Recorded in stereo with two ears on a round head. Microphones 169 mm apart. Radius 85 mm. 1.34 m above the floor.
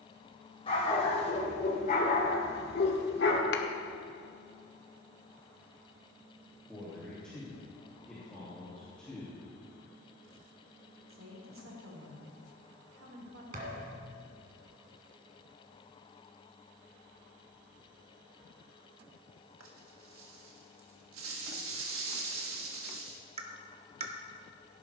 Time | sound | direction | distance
0.7 | a dog barking | 35° left (ahead or behind) | 3 m
3.5 | a clap | 65° left (ahead or behind) | 1.2 m
6.7 | a man speaking | 5° left (ahead or behind) | 2.5 m
11.1 | a woman speaking | 80° right | 3.5 m
13.5 | a thud | 50° right (ahead or behind) | 2 m
19.6 | a rattle | 80° right | 1.8 m
23.4 | tapping | 35° right (ahead or behind) | 1.3 m